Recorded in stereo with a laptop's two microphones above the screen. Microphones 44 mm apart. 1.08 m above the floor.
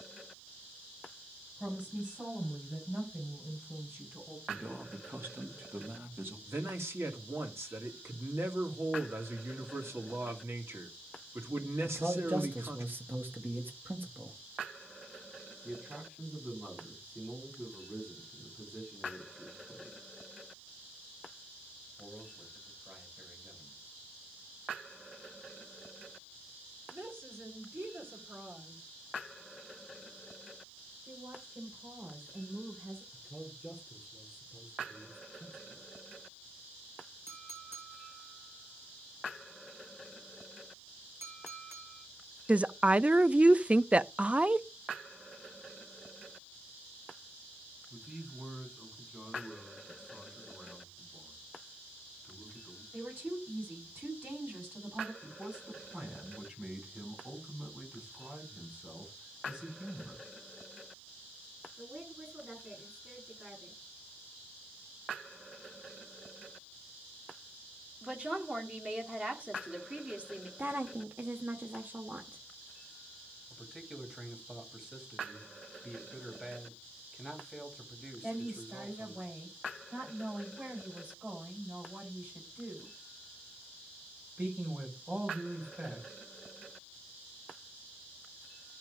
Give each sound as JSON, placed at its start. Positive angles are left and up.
{"t": 1.6, "sound": "a woman speaking", "side_deg": -25, "distance_m": 6.0}
{"t": 4.5, "sound": "a man speaking", "side_deg": -60, "distance_m": 2.5}
{"t": 6.5, "sound": "a man speaking", "side_deg": -80, "distance_m": 2.5}
{"t": 11.8, "sound": "a man speaking", "side_deg": -50, "distance_m": 1.9}
{"t": 15.6, "sound": "a man speaking", "side_deg": -45, "distance_m": 7.5}
{"t": 22.0, "sound": "a man speaking", "side_deg": -35, "distance_m": 7.0}
{"t": 26.9, "sound": "a woman speaking", "side_deg": -60, "distance_m": 3.5}
{"t": 31.0, "sound": "a woman speaking", "side_deg": -65, "distance_m": 3.5}
{"t": 33.1, "sound": "a man speaking", "side_deg": -15, "distance_m": 3.5}
{"t": 37.3, "sound": "a clink", "side_deg": -75, "distance_m": 2.5}
{"t": 42.5, "sound": "a woman speaking", "side_deg": -30, "distance_m": 0.5}
{"t": 47.9, "sound": "a man speaking", "side_deg": -45, "distance_m": 8.0}
{"t": 52.9, "sound": "a woman speaking", "side_deg": -45, "distance_m": 8.5}
{"t": 55.2, "sound": "a man speaking", "side_deg": -25, "distance_m": 4.5}
{"t": 61.8, "sound": "a woman speaking", "side_deg": -50, "distance_m": 8.5}
{"t": 68.0, "sound": "a woman speaking", "side_deg": -30, "distance_m": 2.0}
{"t": 70.6, "sound": "a woman speaking", "side_deg": -45, "distance_m": 1.4}
{"t": 73.5, "sound": "a man speaking", "side_deg": -20, "distance_m": 2.5}
{"t": 78.2, "sound": "a woman speaking", "side_deg": -35, "distance_m": 6.0}
{"t": 84.4, "sound": "a man speaking", "side_deg": -60, "distance_m": 4.0}